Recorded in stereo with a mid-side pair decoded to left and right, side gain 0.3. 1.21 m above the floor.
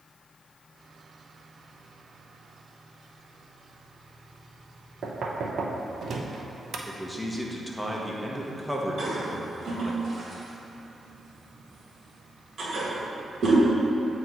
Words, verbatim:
It was easy to tie the end of the cover to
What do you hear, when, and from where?
5.0 s knocking: 65° right, 0.6 m
6.9 s a man speaking: 5° left, 1.2 m
9.0 s a toilet flushing: 70° right, 1.6 m